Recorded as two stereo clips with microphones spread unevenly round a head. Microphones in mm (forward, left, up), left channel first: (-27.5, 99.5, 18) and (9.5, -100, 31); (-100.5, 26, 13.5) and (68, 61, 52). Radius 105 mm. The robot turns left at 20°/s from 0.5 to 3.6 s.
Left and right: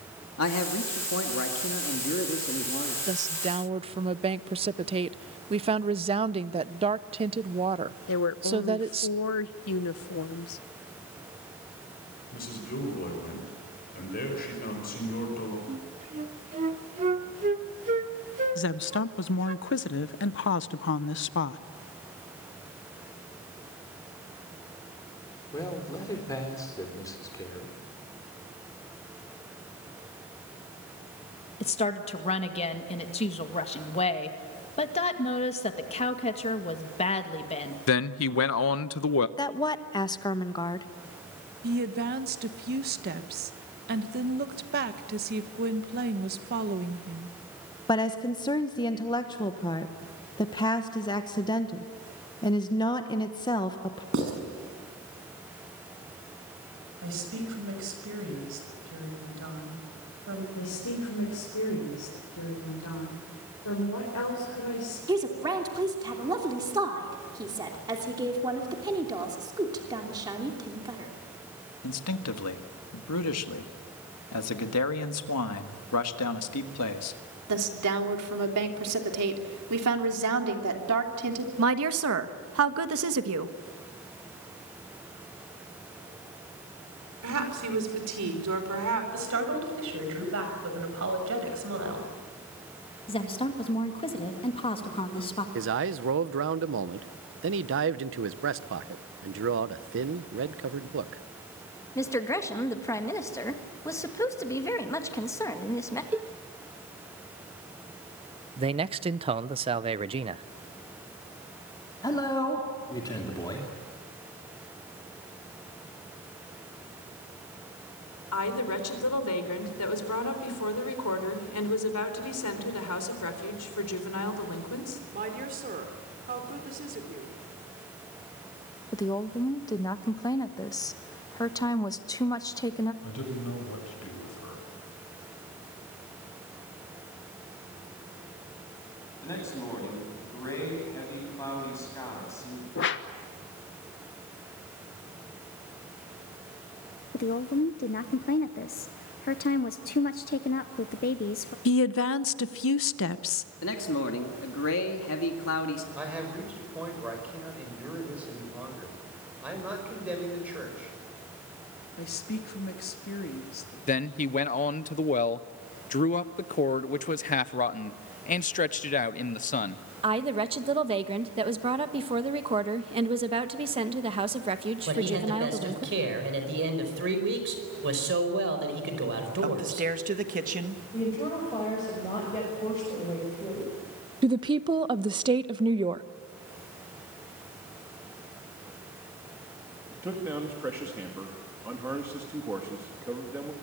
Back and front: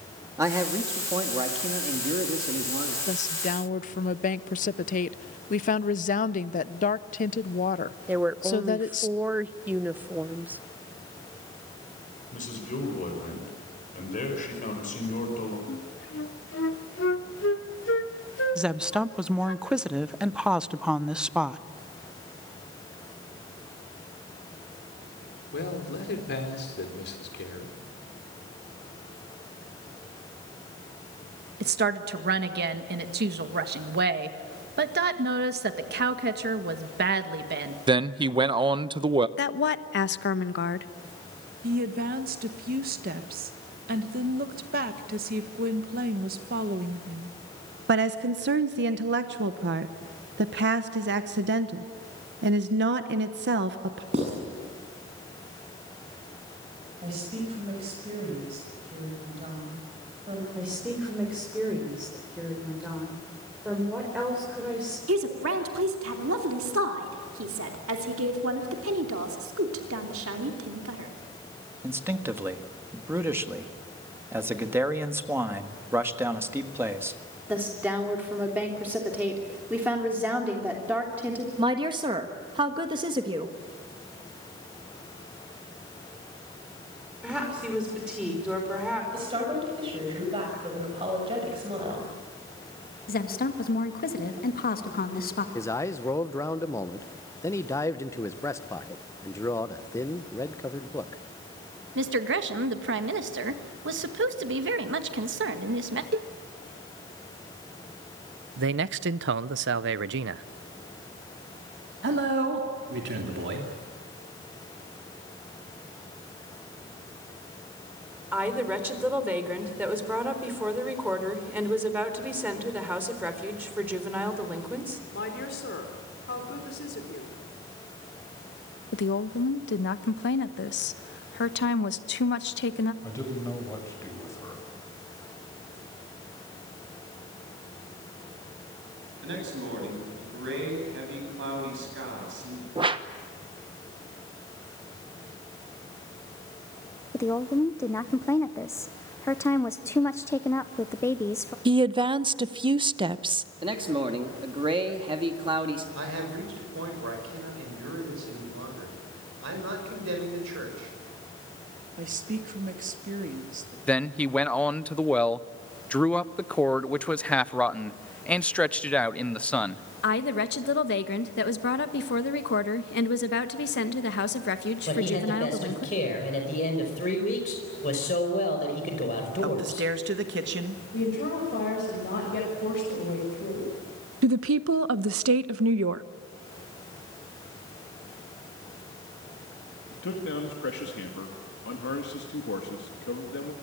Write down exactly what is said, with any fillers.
I have reached a point where I cannot endure this any longer. Thus downward from a bank precipitate, we found resounding that dark-tinted water. There were so only that it's four uniforms. Missus Gilroy went, and there she found Senor Dolor. Zeb Stump was more inquisitive and paused upon this spot. Well, nothing passed, said Missus Carey. It started to run again in its usual rushing way, but Dot noticed that the cowcatcher was badly bent. Then he went on to the well. That what? Asked Ermengarde. He advanced a few steps and then looked back to see if Gwynplaine was following him. But as concerns the intellectual part, the past is accidental and is not in itself a... I speak from experience, Carrie Dawn. I speak from experience, Carrie Dawn. From what else could I speak? Here's a round place that had a lovely slide, he said, as he gave one of the penny dolls a scoot down the shiny tin gutter. Instinctively, brutishly, as the Gadarian swine rushed down a steep place. Thus downward from a bank precipitate, we found resounding that dark-tinted... My dear sir, how good this is of you. Perhaps he was fatigued, or perhaps... A startled picture drew back with an apologetic smile. Zeb Stump was more inquisitive and paused upon this spot. His eyes roved round a moment, then he dived into his breast pocket and drew out a thin, red-covered book. Mister Gresham, the Prime Minister, was supposed to be very much concerned in this method. They next intoned the Salve Regina. Hello, returned the boy. I, the wretched little vagrant that was brought up before the recorder and was about to be sent to the House of Refuge for juvenile delinquents. My dear sir, how good this is of you. But the old woman did not complain at this. Her time was too much taken up. I didn't know what to do with her. The next morning, gray, heavy, cloudy skies seemed... The old woman did not complain at this. Her time was too much taken up with the babies. He advanced a few steps. The next morning, a gray, heavy, cloudy... I have reached a point where I cannot endure this any longer. I am not condemning the church. I speak from experience. Then he went on to the well, drew up the cord which was half rotten, and stretched it out in the sun. I, the wretched little vagrant that was brought up before the recorder and was about to be sent to the House of Refuge but for juvenile delinquents. But he had the best of care, and at the end of three weeks was so well that he could go out of doors. Up the stairs to the kitchen. The internal fires had not yet forced their way through. To the people of the state of New York. Took down his precious hamper, unharnessed his two horses, covered them with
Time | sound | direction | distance
0.4 | a man speaking | 85° left | 1.8 m
3.1 | a woman speaking | 130° right | 0.6 m
8.1 | a woman speaking | 95° left | 0.8 m
12.3 | a man speaking | 150° left | 5.5 m
15.7 | a flute | 130° right | 1.3 m
18.6 | a woman speaking | 105° left | 0.9 m
25.5 | a man speaking | 175° left | 4.5 m
31.6 | a woman speaking | 40° left | 1.9 m
37.9 | a man speaking | 75° left | 0.8 m
39.4 | a woman speaking | 170° left | 1.0 m
41.6 | a woman speaking | 35° right | 1.5 m
47.9 | a woman speaking | 35° left | 1.2 m
54.1 | writing | 50° right | 6.5 m
57.0 | a woman speaking | 50° right | 6 m
60.5 | a woman speaking | 95° left | 4.5 m
65.1 | a woman speaking | 5° right | 3 m
71.8 | a man speaking | 90° left | 1.6 m
77.5 | a woman speaking | 70° right | 3 m
81.6 | a woman speaking | 55° right | 1.4 m
87.2 | a woman speaking | 75° right | 5.5 m
89.1 | a woman speaking | 55° right | 6 m
93.1 | a woman speaking | 165° left | 2 m
95.5 | a man speaking | 100° right | 1.0 m
102.0 | a woman speaking | 25° left | 2 m
106.1 | a cowbell | straight ahead | 0.5 m
108.6 | a man speaking | 15° right | 0.6 m
112.0 | a man speaking | 25° left | 3 m
118.3 | a woman speaking | 90° left | 4 m
125.1 | a woman speaking | 130° right | 3.5 m
128.9 | a woman speaking | 175° left | 1.0 m
133.0 | a man speaking | 115° left | 7 m
139.2 | a man speaking | 25° left | 9 m
142.8 | a whoosh | 75° left | 1.3 m
147.1 | a woman speaking | 130° left | 0.8 m
151.7 | a woman speaking | 75° left | 0.9 m
153.6 | a man speaking | 75° left | 1.9 m
155.9 | a man speaking | 5° left | 6.5 m
162.0 | a woman speaking | 55° left | 1.9 m
163.9 | a man speaking | 125° left | 0.8 m
170.0 | a woman speaking | 145° right | 1.4 m
174.9 | a man speaking | 115° right | 5 m
179.4 | a man speaking | 25° right | 1.7 m
180.9 | a woman speaking | 170° left | 6.5 m
184.2 | a woman speaking | 10° right | 0.7 m
189.9 | a man speaking | 160° right | 2 m